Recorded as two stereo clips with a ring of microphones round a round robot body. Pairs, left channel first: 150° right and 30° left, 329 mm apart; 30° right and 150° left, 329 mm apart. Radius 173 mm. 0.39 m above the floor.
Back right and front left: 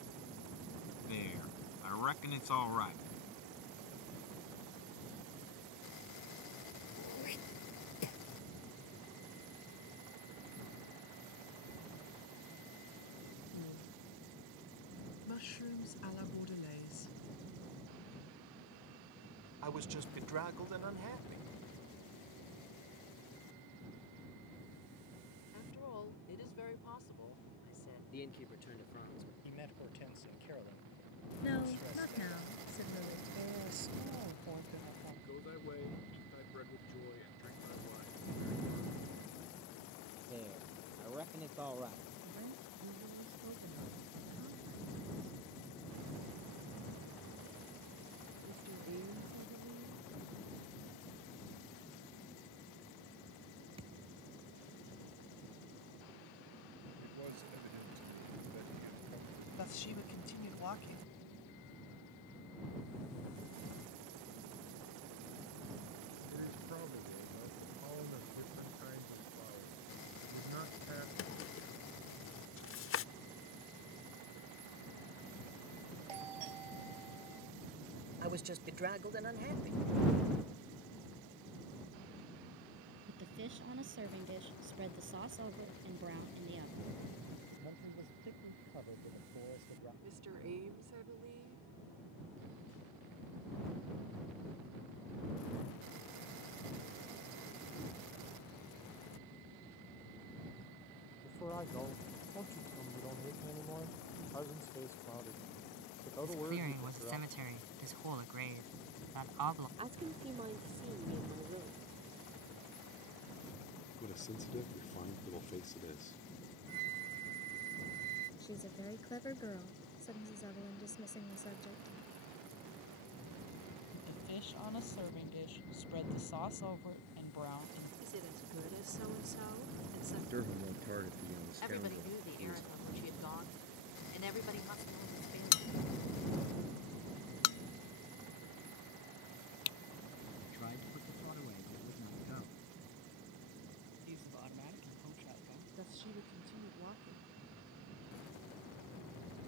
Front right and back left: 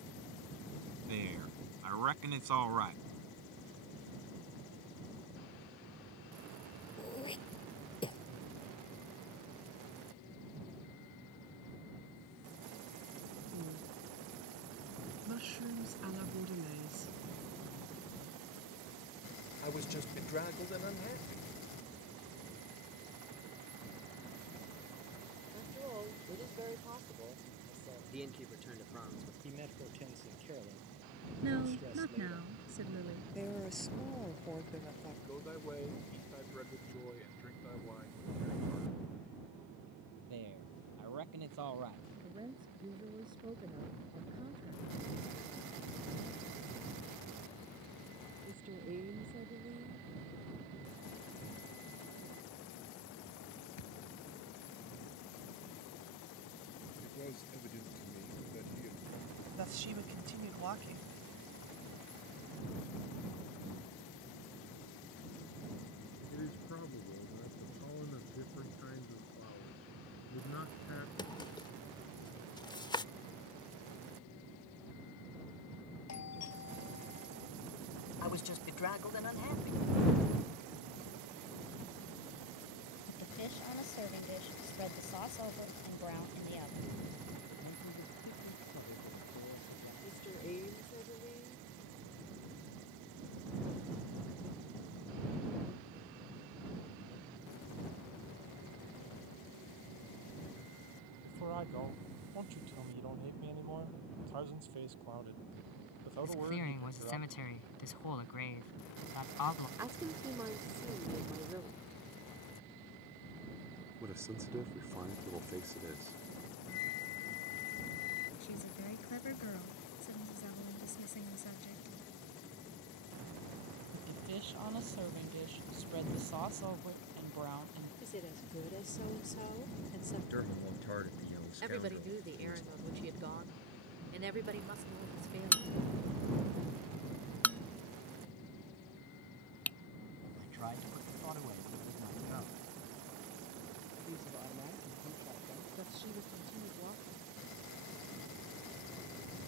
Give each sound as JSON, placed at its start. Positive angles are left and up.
{"t": 1.1, "sound": "a man speaking", "azimuth_deg": 180}
{"t": 7.0, "sound": "throat clearing", "azimuth_deg": -105}
{"t": 13.5, "sound": "a woman speaking", "azimuth_deg": -160}
{"t": 19.6, "sound": "a man speaking", "azimuth_deg": 30}
{"t": 25.5, "sound": "a woman speaking", "azimuth_deg": -135}
{"t": 28.1, "sound": "a man speaking", "azimuth_deg": -125}
{"t": 29.4, "sound": "a man speaking", "azimuth_deg": -140}
{"t": 31.4, "sound": "a woman speaking", "azimuth_deg": -160}
{"t": 33.4, "sound": "a woman speaking", "azimuth_deg": 60}
{"t": 35.2, "sound": "a man speaking", "azimuth_deg": -115}
{"t": 40.3, "sound": "a man speaking", "azimuth_deg": 115}
{"t": 42.2, "sound": "a woman speaking", "azimuth_deg": 70}
{"t": 48.5, "sound": "a woman speaking", "azimuth_deg": 80}
{"t": 53.8, "sound": "a thud", "azimuth_deg": -45}
{"t": 57.0, "sound": "a man speaking", "azimuth_deg": 35}
{"t": 59.6, "sound": "a woman speaking", "azimuth_deg": 180}
{"t": 66.3, "sound": "a man speaking", "azimuth_deg": 20}
{"t": 71.2, "sound": "a drawer", "azimuth_deg": -105}
{"t": 76.1, "sound": "a doorbell", "azimuth_deg": 15}
{"t": 78.2, "sound": "a man speaking", "azimuth_deg": -30}
{"t": 83.1, "sound": "a woman speaking", "azimuth_deg": -30}
{"t": 87.5, "sound": "a man speaking", "azimuth_deg": 10}
{"t": 90.0, "sound": "a woman speaking", "azimuth_deg": 30}
{"t": 101.2, "sound": "a man speaking", "azimuth_deg": 125}
{"t": 106.2, "sound": "a man speaking", "azimuth_deg": 0}
{"t": 109.8, "sound": "a woman speaking", "azimuth_deg": 80}
{"t": 114.0, "sound": "a man speaking", "azimuth_deg": -140}
{"t": 116.7, "sound": "a flute", "azimuth_deg": 20}
{"t": 118.4, "sound": "a woman speaking", "azimuth_deg": -70}
{"t": 123.9, "sound": "a woman speaking", "azimuth_deg": 180}
{"t": 128.0, "sound": "a woman speaking", "azimuth_deg": 25}
{"t": 130.3, "sound": "a man speaking", "azimuth_deg": -35}
{"t": 131.6, "sound": "a woman speaking", "azimuth_deg": -160}
{"t": 135.5, "sound": "a bell", "azimuth_deg": -115}
{"t": 140.4, "sound": "a man speaking", "azimuth_deg": 150}
{"t": 144.1, "sound": "a man speaking", "azimuth_deg": 70}
{"t": 145.8, "sound": "a woman speaking", "azimuth_deg": 85}